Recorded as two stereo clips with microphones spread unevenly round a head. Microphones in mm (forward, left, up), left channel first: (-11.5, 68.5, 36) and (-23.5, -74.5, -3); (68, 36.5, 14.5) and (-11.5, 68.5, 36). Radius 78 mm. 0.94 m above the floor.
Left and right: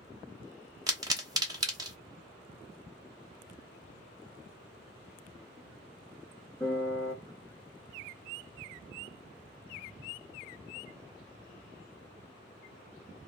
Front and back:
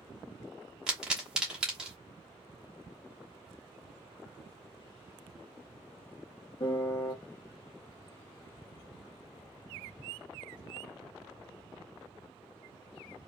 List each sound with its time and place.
0.9 s a pop: 105° right, 1.0 m
6.6 s a piano: straight ahead, 1.3 m